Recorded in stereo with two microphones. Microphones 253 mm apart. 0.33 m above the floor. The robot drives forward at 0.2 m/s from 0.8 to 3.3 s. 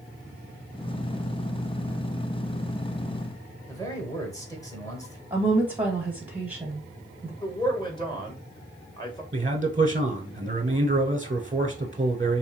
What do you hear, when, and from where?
3.7 s a man speaking: 15° left (ahead or behind), 1.3 m
5.3 s a woman speaking: 5° right (ahead or behind), 1.4 m
7.4 s a man speaking: 20° left (ahead or behind), 1.1 m
9.3 s a man speaking: 30° right (ahead or behind), 1.0 m